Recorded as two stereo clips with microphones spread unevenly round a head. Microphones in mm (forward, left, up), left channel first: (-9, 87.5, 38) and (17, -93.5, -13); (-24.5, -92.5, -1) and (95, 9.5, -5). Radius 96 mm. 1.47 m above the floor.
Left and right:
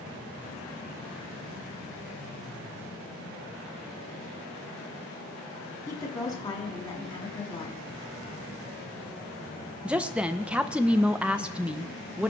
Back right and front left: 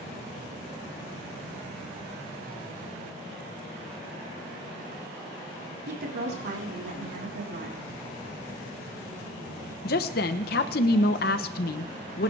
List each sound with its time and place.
5.9 s a woman speaking: 20° left, 4 m; by 7.8 s 40° left, 3.5 m
9.8 s a woman speaking: 170° right, 0.8 m